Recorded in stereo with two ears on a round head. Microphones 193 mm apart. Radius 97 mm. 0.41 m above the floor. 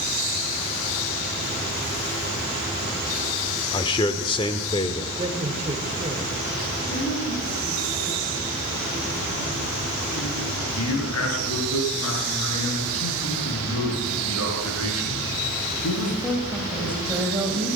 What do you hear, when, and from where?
3.7 s a man speaking: 25° left (ahead or behind), 0.8 m
5.2 s a woman speaking: 25° right (ahead or behind), 1.4 m
6.9 s a woman speaking: 50° left (ahead or behind), 5 m
10.7 s a man speaking: 80° left, 6.5 m
16.2 s a woman speaking: 10° right (ahead or behind), 2 m